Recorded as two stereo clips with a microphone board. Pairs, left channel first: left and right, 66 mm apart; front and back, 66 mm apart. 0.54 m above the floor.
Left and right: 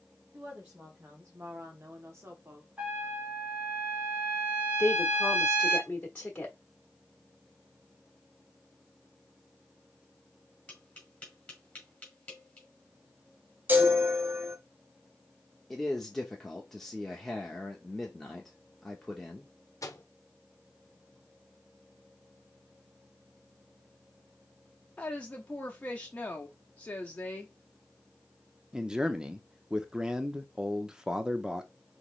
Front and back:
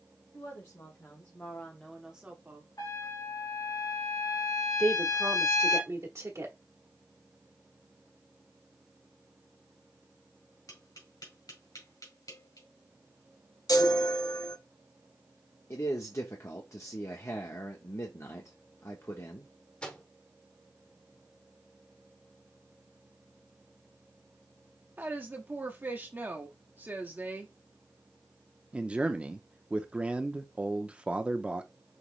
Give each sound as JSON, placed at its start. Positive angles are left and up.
{"t": 0.3, "sound": "a woman speaking", "azimuth_deg": -20, "distance_m": 2.0}
{"t": 2.8, "sound": "a trumpet", "azimuth_deg": -20, "distance_m": 2.5}
{"t": 4.8, "sound": "a woman speaking", "azimuth_deg": 155, "distance_m": 1.2}
{"t": 10.7, "sound": "tapping", "azimuth_deg": 15, "distance_m": 2.5}
{"t": 13.7, "sound": "a chime", "azimuth_deg": -30, "distance_m": 1.0}
{"t": 15.7, "sound": "a man speaking", "azimuth_deg": 5, "distance_m": 0.8}
{"t": 19.8, "sound": "a microwave", "azimuth_deg": 70, "distance_m": 0.9}
{"t": 25.0, "sound": "a woman speaking", "azimuth_deg": 145, "distance_m": 1.0}
{"t": 28.7, "sound": "a man speaking", "azimuth_deg": -145, "distance_m": 0.6}